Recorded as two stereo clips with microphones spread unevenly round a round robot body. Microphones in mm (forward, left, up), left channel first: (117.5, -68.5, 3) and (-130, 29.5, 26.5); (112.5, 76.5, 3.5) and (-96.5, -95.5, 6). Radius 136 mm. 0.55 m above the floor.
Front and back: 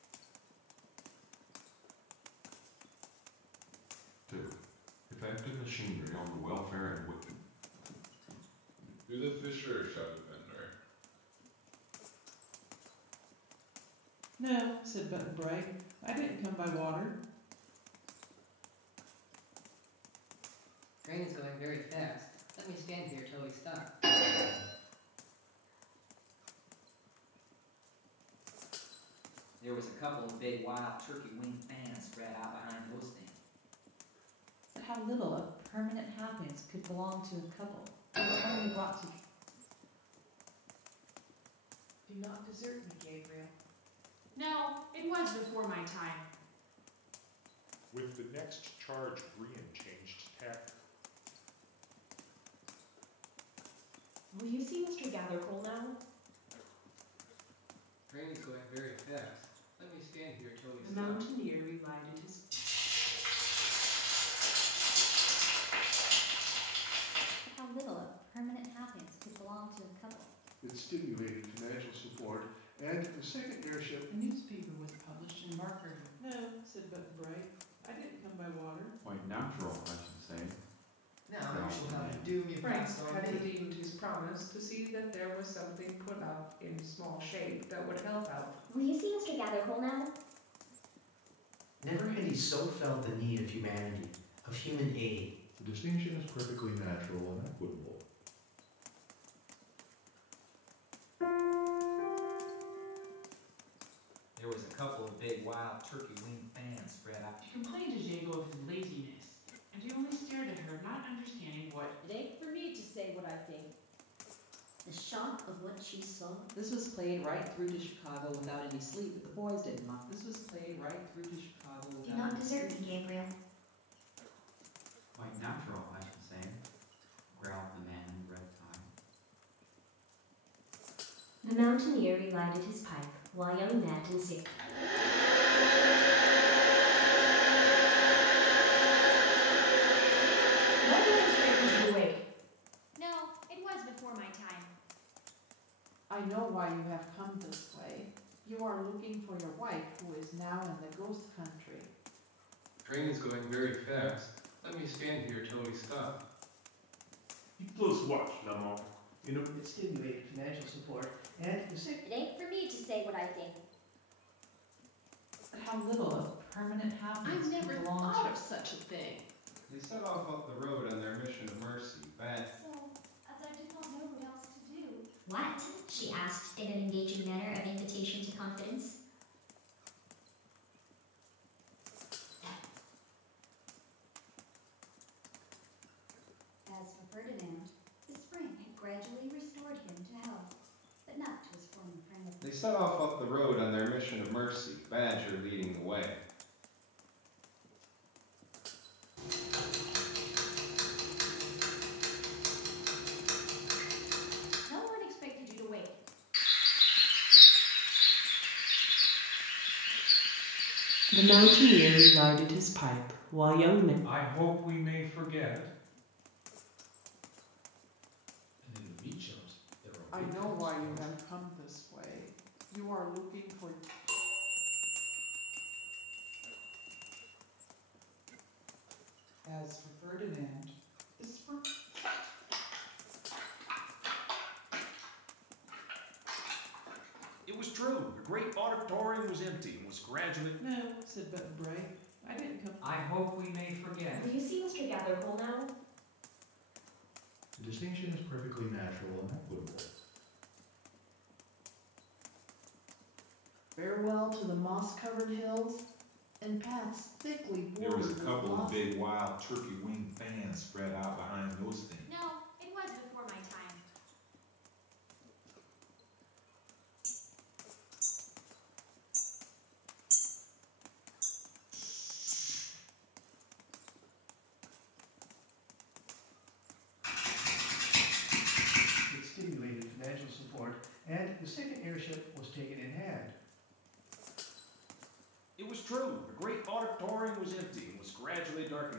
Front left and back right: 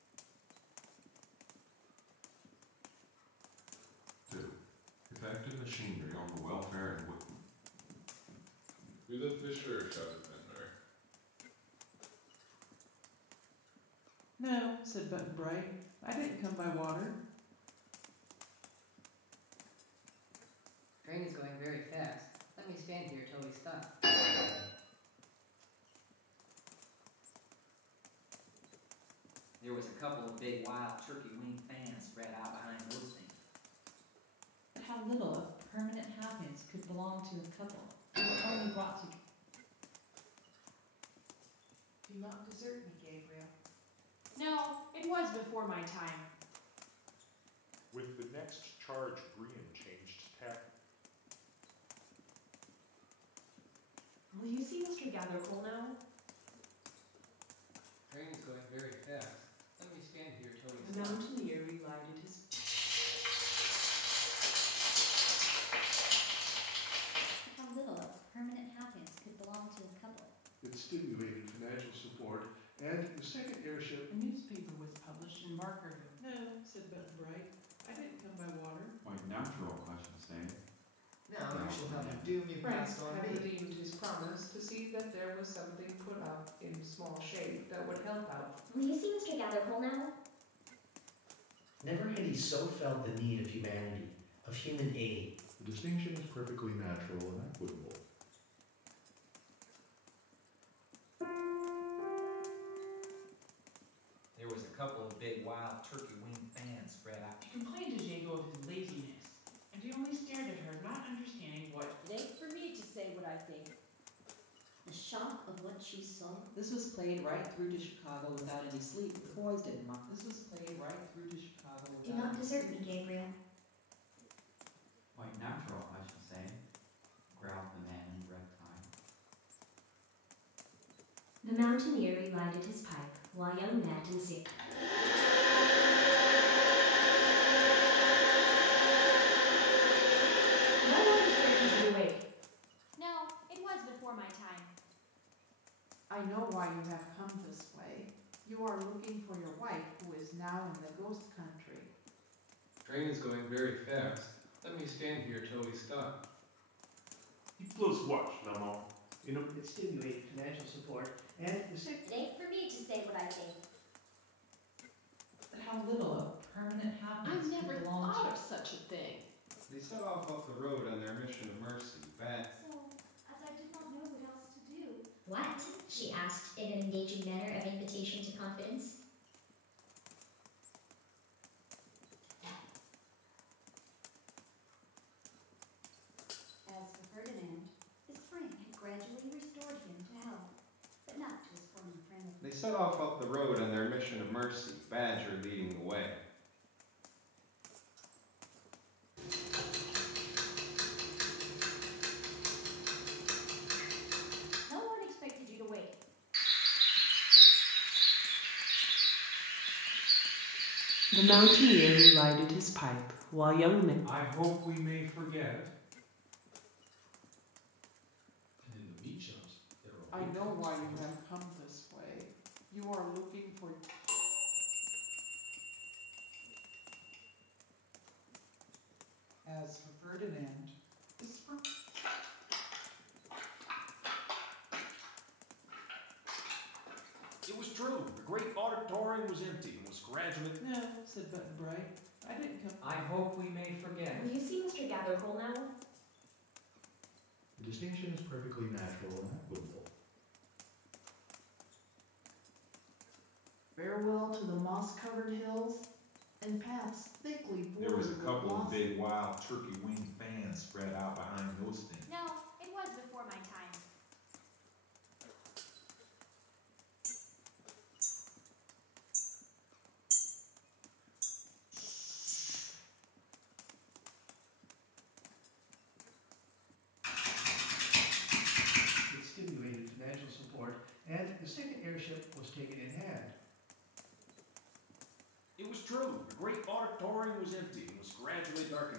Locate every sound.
4.3 s a man speaking: 115° right, 1.6 m
7.2 s tapping: 75° right, 1.0 m
9.1 s a man speaking: 150° left, 1.8 m
14.4 s a woman speaking: 105° left, 0.8 m
21.0 s a man speaking: 65° right, 1.1 m
24.0 s a bell: 105° left, 1.4 m
29.6 s a man speaking: 40° right, 1.1 m
34.8 s a woman speaking: 130° right, 0.9 m
38.1 s a bell: 110° right, 1.3 m
42.1 s a woman speaking: 80° right, 1.2 m
44.4 s a woman speaking: 110° left, 1.1 m
47.9 s a man speaking: 35° right, 0.7 m
54.3 s a woman speaking: 135° right, 1.0 m
58.1 s a man speaking: 30° right, 2 m
60.8 s a woman speaking: 20° right, 1.7 m
62.5 s frying: 130° left, 2 m
67.5 s a woman speaking: 40° left, 0.8 m
70.6 s a man speaking: 5° left, 1.1 m
74.1 s a woman speaking: 115° left, 0.9 m
76.2 s a woman speaking: 95° left, 1.1 m
79.0 s a man speaking: 120° right, 1.1 m
81.3 s a man speaking: 10° left, 1.4 m
82.6 s a woman speaking: 75° right, 1.7 m
88.7 s a woman speaking: 75° left, 1.0 m
91.8 s a man speaking: 25° right, 1.8 m
95.6 s a man speaking: 50° right, 0.8 m
101.2 s a piano: 70° right, 1.1 m
104.4 s a man speaking: 45° right, 1.9 m
107.4 s a woman speaking: 130° left, 2.5 m
112.0 s a woman speaking: 70° right, 0.7 m
114.8 s a woman speaking: straight behind, 0.9 m
116.5 s a woman speaking: 60° left, 0.9 m
120.1 s a woman speaking: 70° right, 2 m
122.0 s a woman speaking: 15° right, 1.7 m
125.2 s a man speaking: 120° left, 2.5 m
131.4 s a woman speaking: 165° left, 2.5 m
134.4 s a hair dryer: 105° left, 1.0 m
140.8 s a man speaking: 90° right, 2 m
143.0 s a woman speaking: 15° right, 0.7 m
146.1 s a woman speaking: 140° right, 0.7 m
152.8 s a man speaking: 160° left, 1.9 m
157.6 s a man speaking: 55° right, 1.1 m
159.5 s a man speaking: 145° left, 1.7 m
162.0 s a woman speaking: 110° right, 1.2 m
165.5 s a woman speaking: 160° left, 2.5 m
167.2 s a woman speaking: 20° right, 0.7 m
169.7 s a man speaking: 95° left, 1.7 m
172.5 s a woman speaking: 165° left, 2.5 m
175.3 s a woman speaking: 20° right, 2 m
182.2 s a microwave: 85° right, 1.7 m
186.7 s a woman speaking: 145° left, 1.2 m
192.4 s a man speaking: 60° right, 1.1 m
199.2 s ticking: 165° left, 0.9 m
204.7 s a man speaking: 65° right, 1.1 m
206.3 s a bird: 85° right, 0.6 m
211.1 s a woman speaking: 135° left, 0.6 m
214.0 s a man speaking: 65° right, 2.0 m
218.6 s a man speaking: 80° right, 2 m
220.1 s a woman speaking: 20° left, 0.8 m
223.8 s a chime: 100° left, 0.6 m
229.5 s a woman speaking: 135° right, 1.5 m
231.6 s footsteps: 60° left, 0.9 m; by 237.3 s 160° left, 2.5 m
237.5 s a man speaking: 160° left, 0.7 m
240.6 s a woman speaking: 105° left, 0.9 m
242.8 s a man speaking: 35° right, 1.5 m
244.1 s a woman speaking: 145° left, 1.8 m
247.6 s a man speaking: 85° right, 2 m
253.8 s a woman speaking: 150° right, 0.8 m
257.8 s a man speaking: 110° left, 1.2 m
262.1 s a woman speaking: 135° left, 0.8 m
267.0 s hammering: 165° right, 0.9 m
271.7 s a hiss: 135° left, 2 m
277.0 s scissors: 50° left, 1.2 m
279.1 s a man speaking: 80° right, 2.5 m
285.6 s a man speaking: 50° left, 0.7 m